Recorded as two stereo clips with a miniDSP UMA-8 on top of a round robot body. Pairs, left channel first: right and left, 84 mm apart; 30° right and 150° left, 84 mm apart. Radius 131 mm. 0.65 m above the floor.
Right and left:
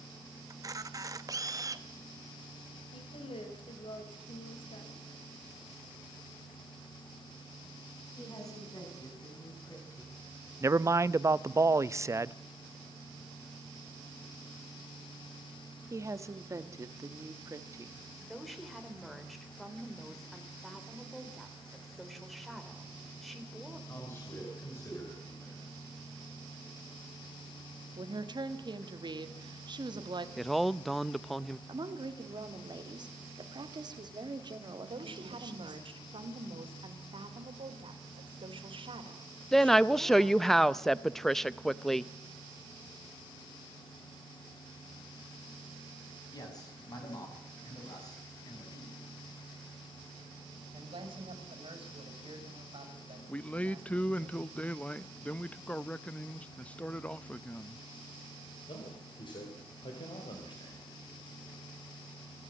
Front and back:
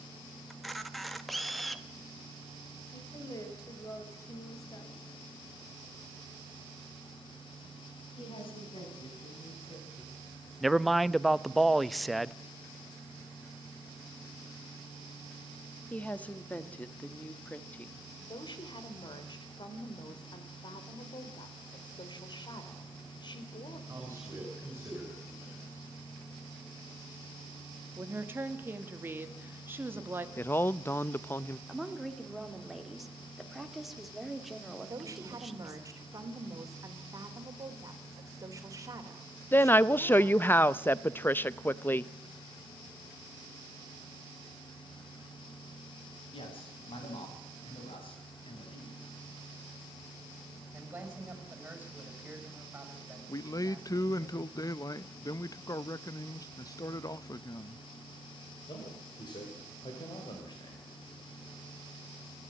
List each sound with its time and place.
0.5 s a camera shutter: 60° left, 1.5 m
2.9 s a woman speaking: 80° right, 4 m
8.2 s a woman speaking: 40° right, 6 m
10.6 s a man speaking: 60° left, 0.7 m
15.9 s a woman speaking: 40° left, 1.3 m
18.2 s a woman speaking: straight ahead, 3 m
23.9 s a man speaking: 145° right, 5.5 m
28.0 s a woman speaking: 90° left, 2.0 m
30.4 s a man speaking: straight ahead, 0.5 m
31.7 s a woman speaking: 60° left, 2.0 m
34.8 s a woman speaking: 100° left, 3 m
39.5 s a woman speaking: 10° right, 0.6 m
46.3 s a man speaking: 45° right, 7.5 m
50.7 s a man speaking: 75° left, 6 m
53.3 s a man speaking: 20° right, 0.7 m
58.7 s a man speaking: 65° right, 3.5 m